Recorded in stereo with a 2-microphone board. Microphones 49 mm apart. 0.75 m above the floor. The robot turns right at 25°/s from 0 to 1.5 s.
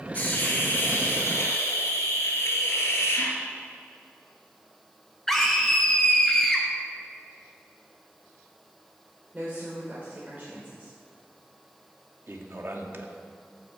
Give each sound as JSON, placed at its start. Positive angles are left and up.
{"t": 0.1, "sound": "a hiss", "azimuth_deg": 30, "distance_m": 2.5}
{"t": 5.3, "sound": "a scream", "side_deg": 5, "distance_m": 0.9}
{"t": 9.3, "sound": "a woman speaking", "side_deg": -35, "distance_m": 2.0}
{"t": 12.3, "sound": "a man speaking", "side_deg": -55, "distance_m": 1.2}